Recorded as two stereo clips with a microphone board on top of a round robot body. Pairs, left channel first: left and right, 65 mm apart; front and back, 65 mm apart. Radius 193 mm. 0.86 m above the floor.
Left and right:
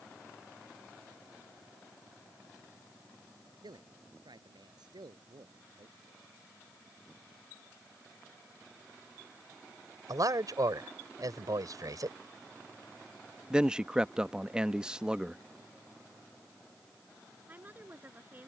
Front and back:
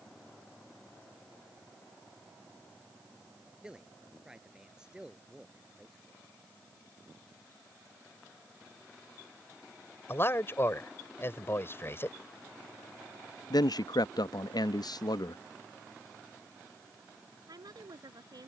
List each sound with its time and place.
3.6 s a man speaking: 100° right
10.1 s a man speaking: 55° right
13.5 s a man speaking: 15° right
17.5 s a woman speaking: 155° right